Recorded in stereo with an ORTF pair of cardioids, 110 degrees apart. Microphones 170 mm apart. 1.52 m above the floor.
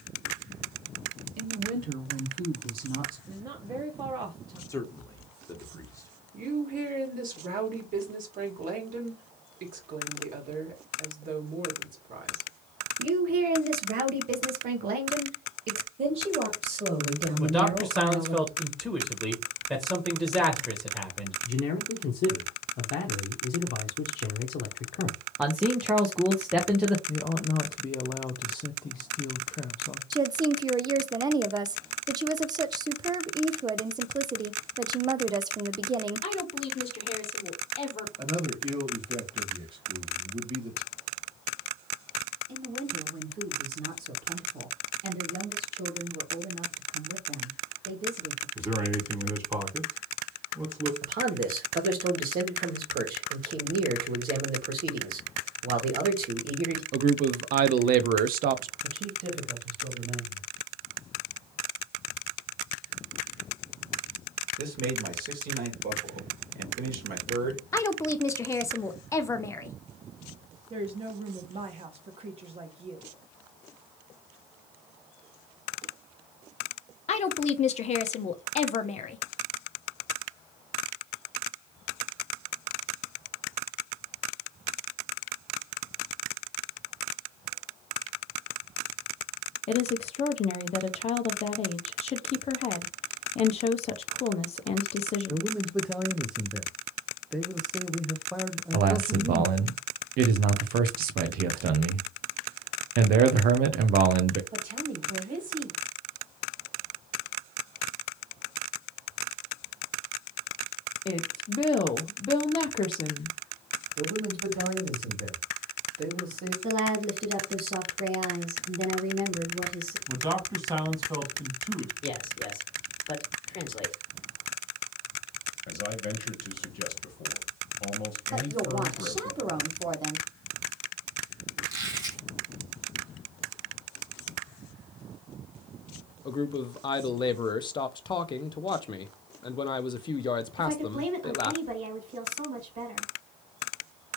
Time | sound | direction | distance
1.4 | a woman speaking | 60° right | 0.8 m
3.3 | a woman speaking | 20° right | 0.7 m
4.7 | a man speaking | 20° left | 1.2 m
6.3 | a woman speaking | 55° right | 1.8 m
13.0 | a woman speaking | 70° right | 1.2 m
16.0 | a woman speaking | 35° right | 1.9 m
17.4 | a man speaking | straight ahead | 1.4 m
21.4 | a man speaking | 65° left | 0.8 m
25.4 | a man speaking | 5° right | 0.7 m
27.1 | a man speaking | 25° left | 0.6 m
30.1 | a woman speaking | 25° right | 0.6 m
36.2 | a woman speaking | 35° left | 1.3 m
38.2 | a man speaking | 30° right | 1.7 m
42.5 | a woman speaking | 65° right | 1.7 m
48.5 | a man speaking | 20° right | 1.4 m
51.0 | a man speaking | 60° right | 1.7 m
56.9 | a man speaking | 60° right | 0.5 m
58.8 | a man speaking | 60° right | 1.9 m
64.6 | a man speaking | 65° right | 1.8 m
67.7 | a woman speaking | 15° left | 0.6 m
70.7 | a woman speaking | 35° right | 1.3 m
77.1 | a woman speaking | 45° left | 0.7 m
89.7 | a woman speaking | 40° left | 0.6 m
95.3 | a man speaking | 5° right | 0.5 m
98.7 | a man speaking | 60° right | 0.6 m
104.5 | a woman speaking | 50° right | 2 m
111.0 | a woman speaking | 30° left | 0.6 m
114.0 | a man speaking | 55° right | 2.0 m
116.6 | a woman speaking | 35° right | 2 m
120.1 | a man speaking | 20° right | 1.7 m
122.0 | a man speaking | 30° left | 1.4 m
125.7 | a man speaking | 60° left | 1.1 m
128.3 | a woman speaking | 20° right | 1.3 m
131.6 | a squeak | 25° right | 1.6 m
136.2 | a man speaking | 30° left | 0.6 m
140.6 | a woman speaking | 50° right | 2 m